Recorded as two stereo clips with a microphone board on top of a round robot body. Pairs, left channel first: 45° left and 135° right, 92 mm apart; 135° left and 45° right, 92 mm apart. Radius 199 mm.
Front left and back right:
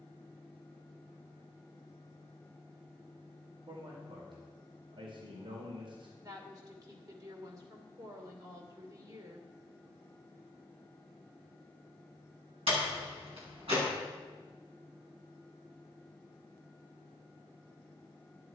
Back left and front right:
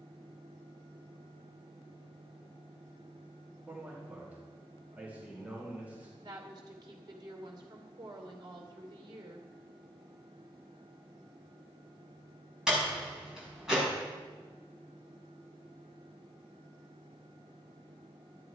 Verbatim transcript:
For my part, I see no necessity. That was to keep the dear ones from quarreling all through the year.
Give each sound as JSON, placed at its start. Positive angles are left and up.
{"t": 3.7, "sound": "a man speaking", "azimuth_deg": -120, "distance_m": 2.5}
{"t": 6.2, "sound": "a woman speaking", "azimuth_deg": -85, "distance_m": 2.5}
{"t": 12.7, "sound": "a door slam", "azimuth_deg": -130, "distance_m": 5.0}